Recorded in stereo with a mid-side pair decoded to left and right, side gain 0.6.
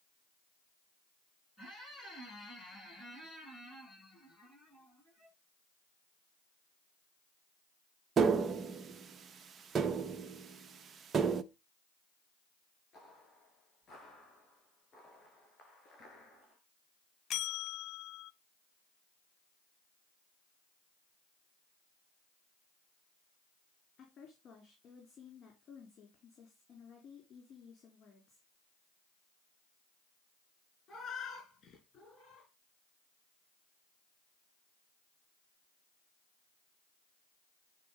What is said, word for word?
At first blush, it would seem that fluency consists in a ready, easy use of words.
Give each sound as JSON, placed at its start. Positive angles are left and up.
{"t": 1.6, "sound": "a squeak", "azimuth_deg": 10, "distance_m": 7.5}
{"t": 8.2, "sound": "tapping", "azimuth_deg": -35, "distance_m": 0.8}
{"t": 12.9, "sound": "footsteps", "azimuth_deg": 40, "distance_m": 5.0}
{"t": 17.3, "sound": "a bell", "azimuth_deg": 50, "distance_m": 0.7}
{"t": 24.0, "sound": "a woman speaking", "azimuth_deg": 45, "distance_m": 3.0}
{"t": 30.9, "sound": "a cat meowing", "azimuth_deg": 40, "distance_m": 4.5}